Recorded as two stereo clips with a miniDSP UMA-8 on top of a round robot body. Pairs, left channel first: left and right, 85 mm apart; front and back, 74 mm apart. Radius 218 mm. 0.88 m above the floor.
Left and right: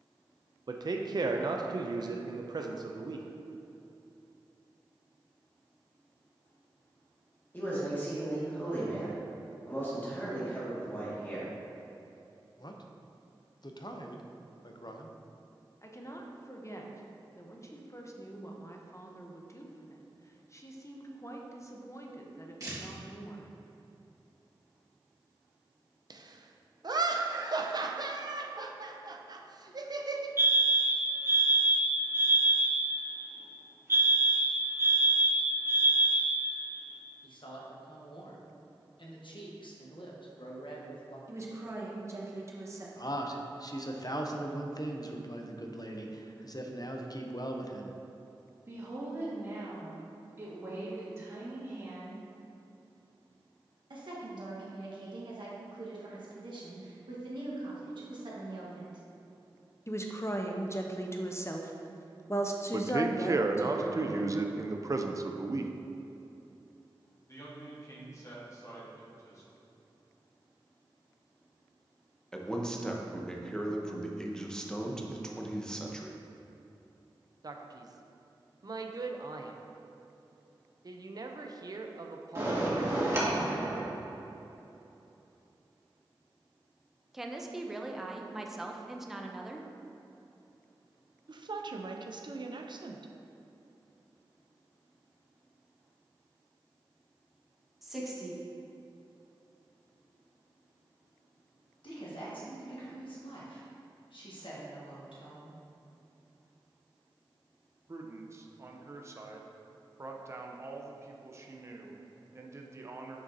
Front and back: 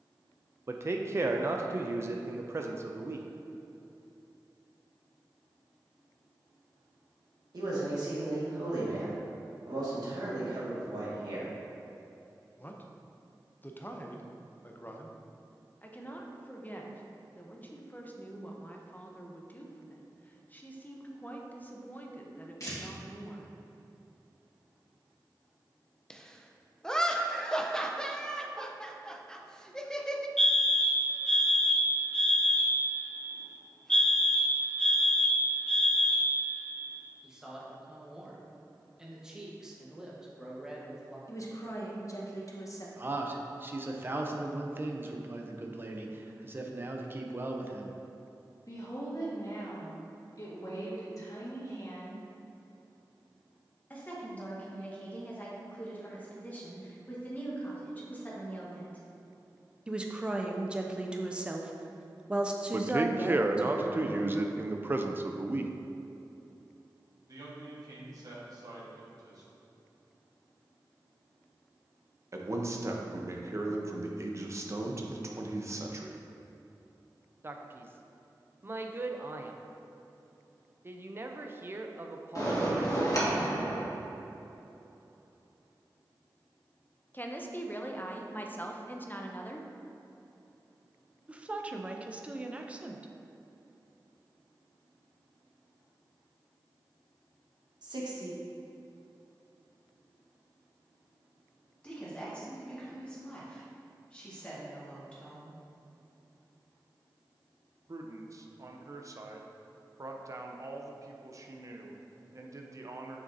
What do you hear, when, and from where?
0.7 s a man speaking: 125° right, 0.5 m
7.5 s a man speaking: 155° left, 1.9 m
12.6 s a man speaking: 60° left, 0.7 m
15.8 s a woman speaking: 55° left, 1.0 m
22.6 s tearing paper: 45° right, 1.9 m
26.1 s laughter: 80° right, 0.8 m
30.4 s a fire alarm: 75° right, 1.4 m
37.2 s a man speaking: 100° left, 1.3 m
41.3 s a woman speaking: 40° right, 1.3 m
43.0 s a man speaking: 125° left, 0.8 m
48.7 s a woman speaking: 30° right, 1.9 m
53.9 s a woman speaking: 65° right, 1.5 m
59.9 s a woman speaking: 115° left, 0.6 m
62.7 s a man speaking: 125° right, 0.7 m
67.3 s a man speaking: 145° left, 1.5 m
72.3 s a man speaking: 170° left, 1.0 m
77.4 s a man speaking: 125° right, 0.7 m
82.3 s a bell: 35° right, 2 m
87.1 s a woman speaking: 10° right, 0.8 m
91.3 s a woman speaking: 110° right, 0.7 m
97.8 s a woman speaking: 175° right, 1.6 m
101.8 s a woman speaking: 75° left, 1.9 m
107.9 s a man speaking: 140° right, 0.9 m